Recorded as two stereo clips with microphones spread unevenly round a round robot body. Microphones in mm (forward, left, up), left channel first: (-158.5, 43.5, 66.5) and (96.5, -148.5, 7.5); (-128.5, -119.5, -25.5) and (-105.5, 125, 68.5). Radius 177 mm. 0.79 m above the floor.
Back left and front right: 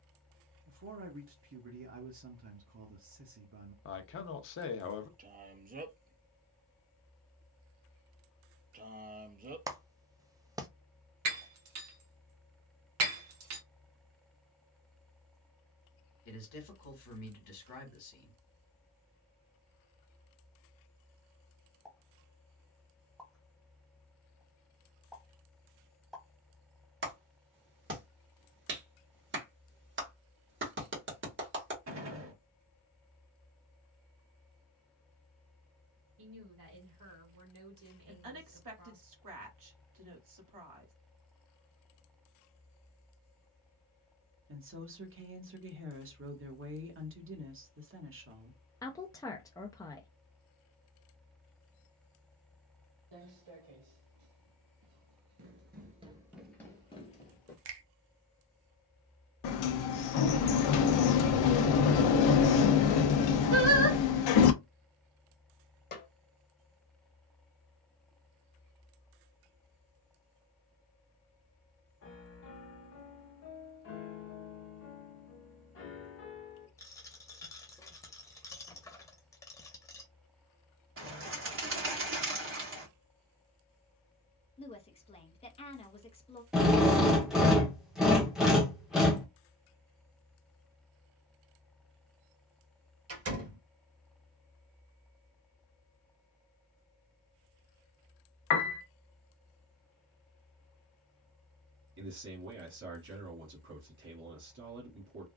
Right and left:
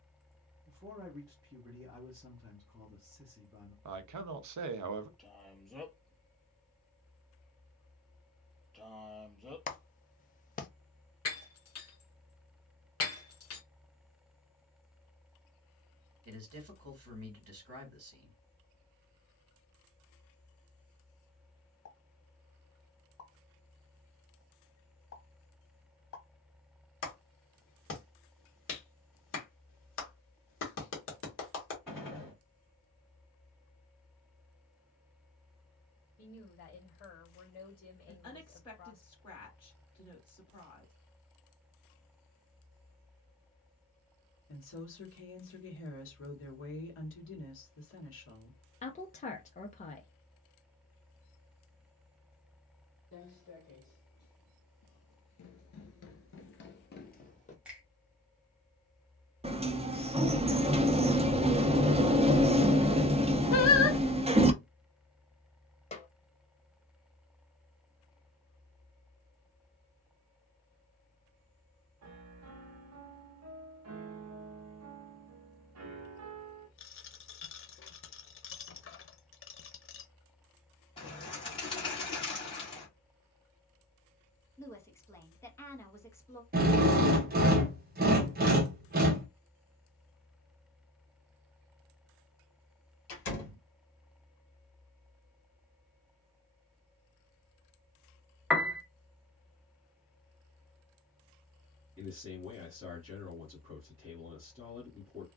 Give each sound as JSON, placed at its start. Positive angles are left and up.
{"t": 0.7, "sound": "a man speaking", "azimuth_deg": -10, "distance_m": 0.6}
{"t": 3.9, "sound": "a man speaking", "azimuth_deg": 90, "distance_m": 0.6}
{"t": 5.2, "sound": "a man speaking", "azimuth_deg": -40, "distance_m": 0.5}
{"t": 9.7, "sound": "a clap", "azimuth_deg": -105, "distance_m": 0.6}
{"t": 11.2, "sound": "breaking glass", "azimuth_deg": -40, "distance_m": 1.4}
{"t": 16.2, "sound": "a man speaking", "azimuth_deg": 115, "distance_m": 1.4}
{"t": 21.9, "sound": "a pop", "azimuth_deg": -130, "distance_m": 1.1}
{"t": 27.0, "sound": "a clap", "azimuth_deg": -85, "distance_m": 1.4}
{"t": 31.9, "sound": "a gunshot", "azimuth_deg": -25, "distance_m": 1.6}
{"t": 36.2, "sound": "a woman speaking", "azimuth_deg": -45, "distance_m": 1.8}
{"t": 38.1, "sound": "a woman speaking", "azimuth_deg": -30, "distance_m": 2.0}
{"t": 44.5, "sound": "a woman speaking", "azimuth_deg": -80, "distance_m": 1.4}
{"t": 48.8, "sound": "a woman speaking", "azimuth_deg": -130, "distance_m": 0.7}
{"t": 53.1, "sound": "footsteps", "azimuth_deg": -30, "distance_m": 1.9}
{"t": 57.6, "sound": "a finger snap", "azimuth_deg": -15, "distance_m": 0.5}
{"t": 59.4, "sound": "a sliding door", "azimuth_deg": 160, "distance_m": 0.6}
{"t": 63.5, "sound": "singing", "azimuth_deg": -80, "distance_m": 2.0}
{"t": 65.9, "sound": "a snare drum", "azimuth_deg": -155, "distance_m": 1.2}
{"t": 72.0, "sound": "a piano", "azimuth_deg": 100, "distance_m": 0.9}
{"t": 76.8, "sound": "a dropped coin", "azimuth_deg": -140, "distance_m": 0.9}
{"t": 81.0, "sound": "a bird", "azimuth_deg": -55, "distance_m": 1.6}
{"t": 84.6, "sound": "a woman speaking", "azimuth_deg": -140, "distance_m": 1.1}
{"t": 86.5, "sound": "a drill", "azimuth_deg": 25, "distance_m": 0.8}
{"t": 93.1, "sound": "a door slam", "azimuth_deg": -80, "distance_m": 1.9}
{"t": 98.5, "sound": "a piano", "azimuth_deg": 180, "distance_m": 0.9}
{"t": 102.0, "sound": "a man speaking", "azimuth_deg": -15, "distance_m": 1.5}